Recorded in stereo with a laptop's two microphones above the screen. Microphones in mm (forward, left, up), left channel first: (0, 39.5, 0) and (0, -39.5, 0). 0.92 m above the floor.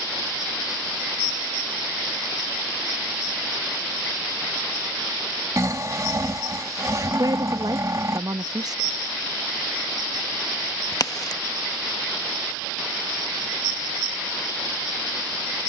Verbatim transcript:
Where does it like? I'm on a feast.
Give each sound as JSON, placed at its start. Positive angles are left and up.
{"t": 5.6, "sound": "snoring", "side_deg": -40}
{"t": 7.2, "sound": "a woman speaking", "side_deg": -50}
{"t": 10.9, "sound": "a crack", "side_deg": 50}